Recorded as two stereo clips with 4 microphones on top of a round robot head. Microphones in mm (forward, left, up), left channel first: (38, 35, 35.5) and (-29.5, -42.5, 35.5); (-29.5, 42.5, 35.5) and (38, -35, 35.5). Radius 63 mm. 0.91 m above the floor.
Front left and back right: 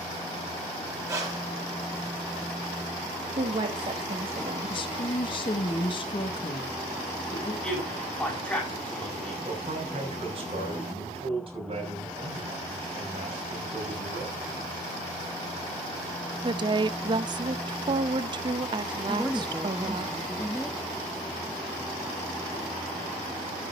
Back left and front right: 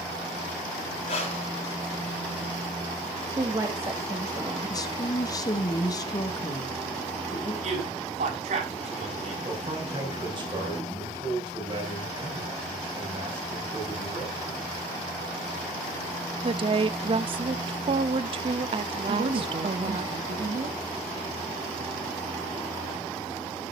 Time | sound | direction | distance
1.1 | breathing | 165° left | 4.5 m
3.4 | a woman speaking | 105° right | 1.4 m
4.7 | a woman speaking | 80° left | 1.7 m
7.6 | a man speaking | 35° right | 7 m
9.4 | a man speaking | 95° right | 6 m
16.4 | a woman speaking | 85° right | 0.7 m
19.1 | a woman speaking | 40° right | 1.3 m